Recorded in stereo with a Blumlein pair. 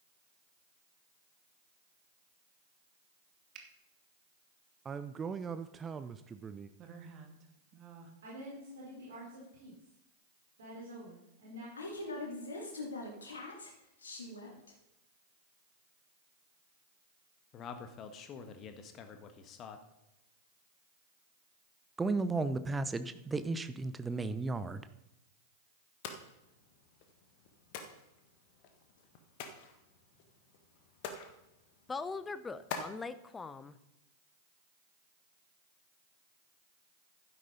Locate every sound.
3.5 s a finger snap: 35° right, 1.9 m
4.8 s a man speaking: 20° right, 0.5 m
6.8 s a woman speaking: 30° right, 2.5 m
8.2 s a woman speaking: 65° right, 4 m
11.8 s a woman speaking: 70° left, 3.5 m
17.5 s a man speaking: 30° left, 1.5 m
22.0 s a man speaking: 10° right, 0.8 m
26.0 s hammering: 45° left, 1.5 m
31.9 s a woman speaking: 15° left, 0.7 m